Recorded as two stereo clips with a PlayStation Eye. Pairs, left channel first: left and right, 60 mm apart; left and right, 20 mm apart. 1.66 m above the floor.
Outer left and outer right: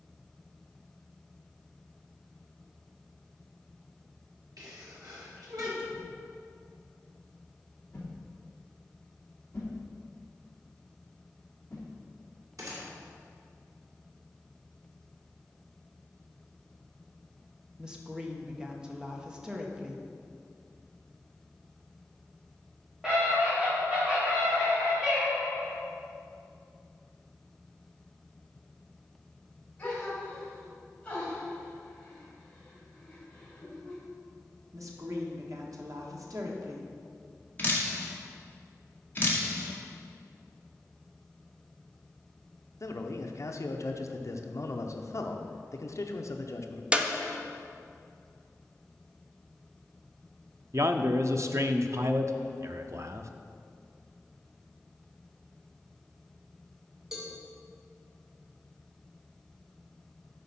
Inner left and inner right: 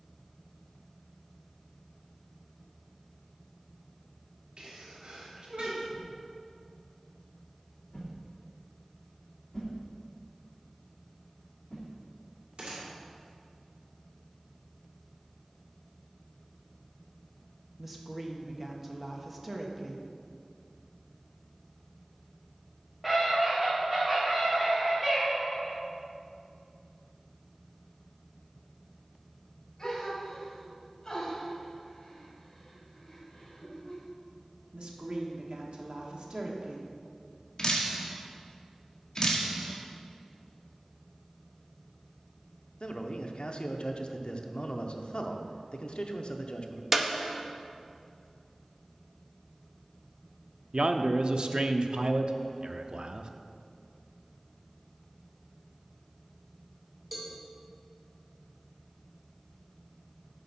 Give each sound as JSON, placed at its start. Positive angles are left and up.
{"t": 4.6, "sound": "a sneeze", "side_deg": -75, "distance_m": 3.0}
{"t": 5.9, "sound": "a whoosh", "side_deg": 25, "distance_m": 2.5}
{"t": 12.6, "sound": "a gunshot", "side_deg": -65, "distance_m": 2.5}
{"t": 17.8, "sound": "a woman speaking", "side_deg": -15, "distance_m": 1.1}
{"t": 23.0, "sound": "a scream", "side_deg": -10, "distance_m": 2.5}
{"t": 29.8, "sound": "a gasp", "side_deg": 20, "distance_m": 3.0}
{"t": 34.7, "sound": "a woman speaking", "side_deg": -65, "distance_m": 1.3}
{"t": 37.6, "sound": "dripping", "side_deg": 30, "distance_m": 1.6}
{"t": 42.8, "sound": "a man speaking", "side_deg": 55, "distance_m": 0.7}
{"t": 46.9, "sound": "a clap", "side_deg": -15, "distance_m": 0.6}
{"t": 50.7, "sound": "a man speaking", "side_deg": -50, "distance_m": 0.6}
{"t": 57.1, "sound": "a cowbell", "side_deg": -10, "distance_m": 1.5}